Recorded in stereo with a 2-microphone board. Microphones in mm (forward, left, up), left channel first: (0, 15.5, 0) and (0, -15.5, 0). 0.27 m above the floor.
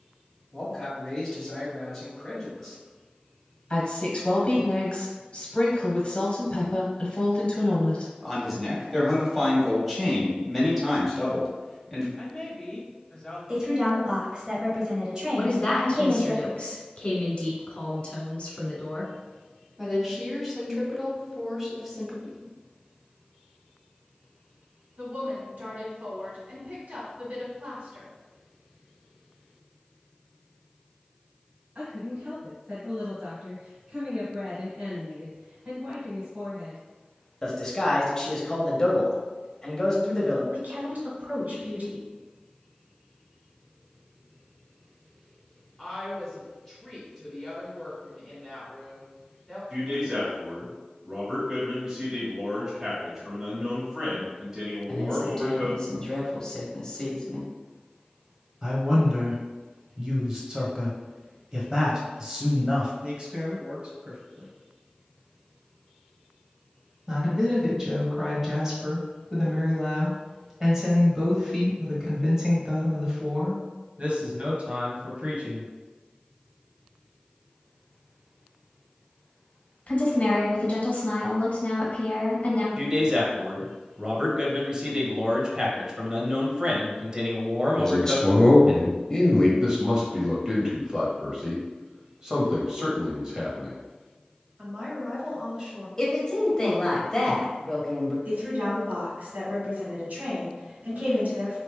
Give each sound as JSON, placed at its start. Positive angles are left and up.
{"t": 0.5, "sound": "a man speaking", "side_deg": 10, "distance_m": 1.9}
{"t": 3.7, "sound": "a woman speaking", "side_deg": 40, "distance_m": 1.5}
{"t": 8.2, "sound": "a man speaking", "side_deg": -5, "distance_m": 1.6}
{"t": 12.2, "sound": "a woman speaking", "side_deg": 20, "distance_m": 1.6}
{"t": 13.5, "sound": "a woman speaking", "side_deg": -25, "distance_m": 1.5}
{"t": 15.3, "sound": "a woman speaking", "side_deg": 35, "distance_m": 1.9}
{"t": 19.8, "sound": "a woman speaking", "side_deg": -10, "distance_m": 1.4}
{"t": 25.0, "sound": "a woman speaking", "side_deg": -55, "distance_m": 2.0}
{"t": 31.8, "sound": "a woman speaking", "side_deg": -35, "distance_m": 1.4}
{"t": 37.4, "sound": "a man speaking", "side_deg": 15, "distance_m": 1.0}
{"t": 40.5, "sound": "a woman speaking", "side_deg": -65, "distance_m": 1.9}
{"t": 45.8, "sound": "a woman speaking", "side_deg": 5, "distance_m": 1.8}
{"t": 49.7, "sound": "a man speaking", "side_deg": -15, "distance_m": 1.5}
{"t": 54.9, "sound": "a man speaking", "side_deg": 25, "distance_m": 1.1}
{"t": 58.6, "sound": "a man speaking", "side_deg": -20, "distance_m": 1.3}
{"t": 63.0, "sound": "a man speaking", "side_deg": -35, "distance_m": 1.2}
{"t": 67.1, "sound": "a woman speaking", "side_deg": -15, "distance_m": 1.6}
{"t": 74.0, "sound": "a man speaking", "side_deg": -45, "distance_m": 1.3}
{"t": 79.9, "sound": "a woman speaking", "side_deg": 40, "distance_m": 1.2}
{"t": 82.8, "sound": "a man speaking", "side_deg": -25, "distance_m": 0.9}
{"t": 87.8, "sound": "a man speaking", "side_deg": 20, "distance_m": 0.9}
{"t": 89.6, "sound": "a man speaking", "side_deg": -20, "distance_m": 1.3}
{"t": 94.6, "sound": "a woman speaking", "side_deg": -25, "distance_m": 1.4}
{"t": 96.0, "sound": "a woman speaking", "side_deg": 20, "distance_m": 1.1}
{"t": 98.2, "sound": "a woman speaking", "side_deg": -60, "distance_m": 1.9}